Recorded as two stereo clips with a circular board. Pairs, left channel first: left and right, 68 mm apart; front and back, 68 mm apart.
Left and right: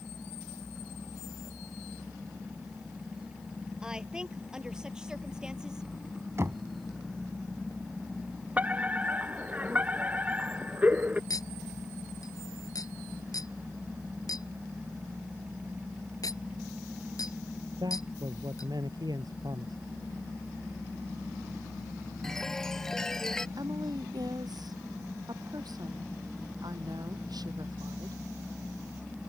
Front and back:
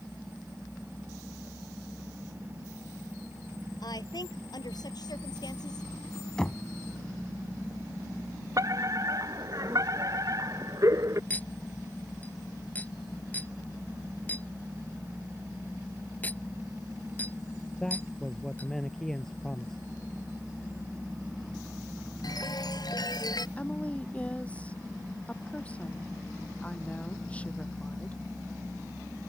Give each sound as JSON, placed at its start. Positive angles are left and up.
{"t": 3.8, "sound": "a woman speaking", "azimuth_deg": -10}
{"t": 6.4, "sound": "knocking", "azimuth_deg": -75}
{"t": 8.6, "sound": "a fire alarm", "azimuth_deg": -155}
{"t": 11.3, "sound": "a clink", "azimuth_deg": 65}
{"t": 17.8, "sound": "a man speaking", "azimuth_deg": -85}
{"t": 22.2, "sound": "a chime", "azimuth_deg": 10}
{"t": 23.6, "sound": "a woman speaking", "azimuth_deg": -70}